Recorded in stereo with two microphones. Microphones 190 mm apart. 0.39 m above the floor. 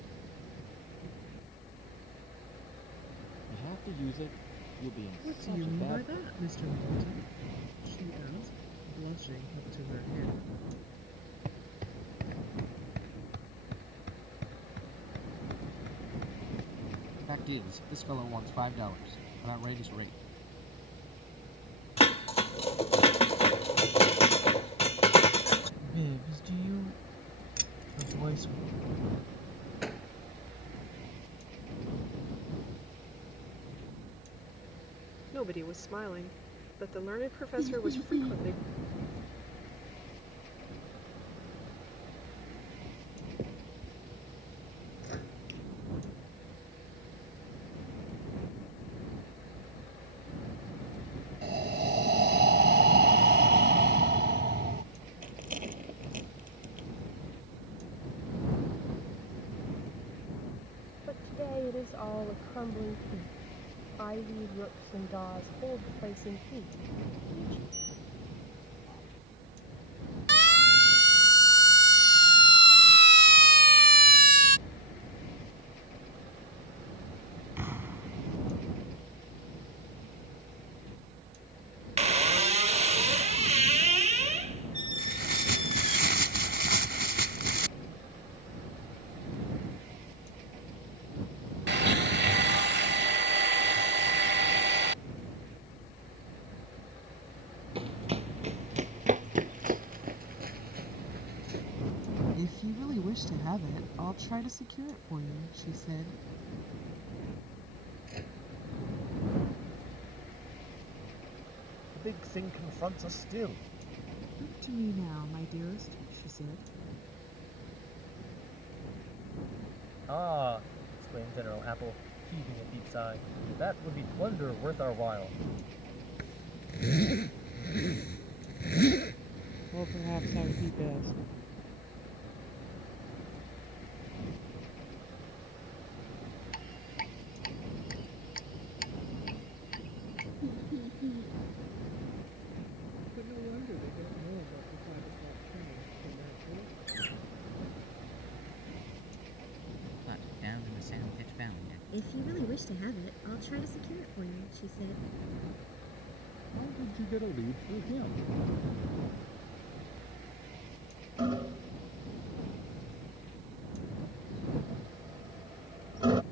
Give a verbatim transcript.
You have to use it. You'll be in What do such you a mean by bad... that, Mister Morton? She asked, blushing up to her hair. Fact is, this fellow wants five dollars. An outrageous rate. Bibbs, do you... Her voice... Nobody was smiling, but the learned professor was frequently... But today it is all a crumbling heap. Ivy, rooks, and daws hold the place in fee. If you really wish to have it, I'll try to secure it for you, she said. The big thing confronts us still. Look to me now, my dearest, she said. Ah, exclaimed General Apple, heaving a deep sigh. That would be plunder worth our while. Well, perhaps that would be best. But no wonder they don't know about the five o'clock train, the nerfools. But down in the Sandpitch Valley... If you really wish to have it, I'll try to secure it for you, she said. How did you get a lead through him?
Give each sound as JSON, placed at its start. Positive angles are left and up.
{"t": 3.5, "sound": "a man speaking", "side_deg": 45}
{"t": 5.2, "sound": "a woman speaking", "side_deg": -55}
{"t": 11.4, "sound": "footsteps", "side_deg": -45}
{"t": 17.3, "sound": "a man speaking", "side_deg": -30}
{"t": 22.0, "sound": "dishes clattering", "side_deg": 35}
{"t": 25.8, "sound": "a woman speaking", "side_deg": -30}
{"t": 27.6, "sound": "keys jangling", "side_deg": -50}
{"t": 29.8, "sound": "a door slam", "side_deg": 0}
{"t": 35.3, "sound": "a woman speaking", "side_deg": 0}
{"t": 37.6, "sound": "laughter", "side_deg": -30}
{"t": 43.4, "sound": "a finger snap", "side_deg": -70}
{"t": 45.0, "sound": "a microwave", "side_deg": 85}
{"t": 51.4, "sound": "breathing", "side_deg": -65}
{"t": 55.2, "sound": "a rattle", "side_deg": -45}
{"t": 61.1, "sound": "a woman speaking", "side_deg": 10}
{"t": 67.7, "sound": "a sliding door", "side_deg": 20}
{"t": 70.3, "sound": "a siren", "side_deg": -75}
{"t": 77.6, "sound": "an explosion", "side_deg": -15}
{"t": 82.0, "sound": "a squeak", "side_deg": -35}
{"t": 85.0, "sound": "tearing paper", "side_deg": -75}
{"t": 91.7, "sound": "a blender", "side_deg": -70}
{"t": 97.8, "sound": "running footsteps", "side_deg": -30}
{"t": 102.4, "sound": "a woman speaking", "side_deg": -20}
{"t": 108.1, "sound": "a microwave", "side_deg": -55}
{"t": 112.0, "sound": "a man speaking", "side_deg": -15}
{"t": 114.4, "sound": "a woman speaking", "side_deg": -15}
{"t": 120.1, "sound": "a man speaking", "side_deg": -15}
{"t": 126.2, "sound": "a zipper", "side_deg": 60}
{"t": 129.7, "sound": "a woman speaking", "side_deg": 10}
{"t": 136.5, "sound": "dripping", "side_deg": 50}
{"t": 140.4, "sound": "laughter", "side_deg": -65}
{"t": 143.2, "sound": "a woman speaking", "side_deg": -75}
{"t": 146.9, "sound": "a bird", "side_deg": 15}
{"t": 150.1, "sound": "a man speaking", "side_deg": -70}
{"t": 151.9, "sound": "a woman speaking", "side_deg": 75}
{"t": 156.6, "sound": "a man speaking", "side_deg": 85}
{"t": 161.2, "sound": "hammering", "side_deg": -25}